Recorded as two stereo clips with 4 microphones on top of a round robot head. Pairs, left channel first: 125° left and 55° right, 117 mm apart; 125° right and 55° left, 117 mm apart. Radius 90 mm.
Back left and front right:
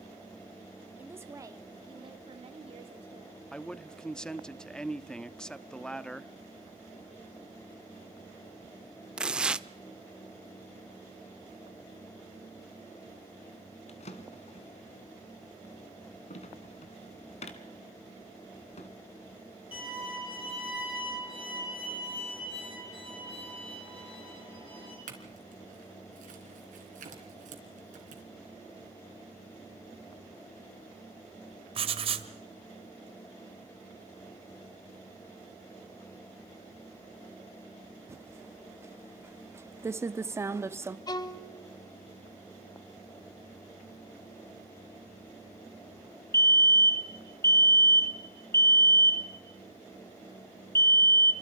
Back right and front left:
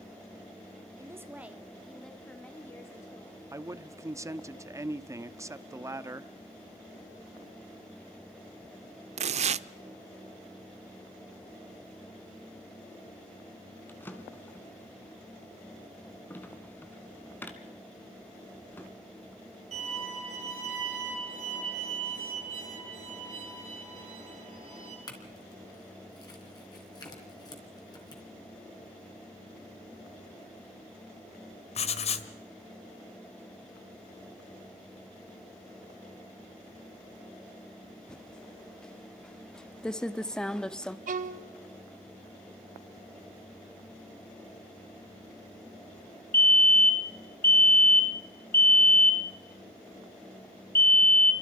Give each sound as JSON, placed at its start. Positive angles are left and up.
{"t": 1.0, "sound": "a woman speaking", "azimuth_deg": 10, "distance_m": 1.4}
{"t": 3.5, "sound": "a man speaking", "azimuth_deg": 50, "distance_m": 0.9}
{"t": 9.2, "sound": "tearing paper", "azimuth_deg": 30, "distance_m": 0.5}
{"t": 13.9, "sound": "a drawer", "azimuth_deg": 160, "distance_m": 1.7}
{"t": 19.7, "sound": "a violin", "azimuth_deg": 85, "distance_m": 8.5}
{"t": 25.1, "sound": "a clink", "azimuth_deg": -70, "distance_m": 3.5}
{"t": 31.8, "sound": "writing", "azimuth_deg": -95, "distance_m": 1.5}
{"t": 38.1, "sound": "typing on a keyboard", "azimuth_deg": -50, "distance_m": 0.9}
{"t": 41.1, "sound": "a violin", "azimuth_deg": 65, "distance_m": 0.9}
{"t": 46.3, "sound": "a fire alarm", "azimuth_deg": 175, "distance_m": 2.0}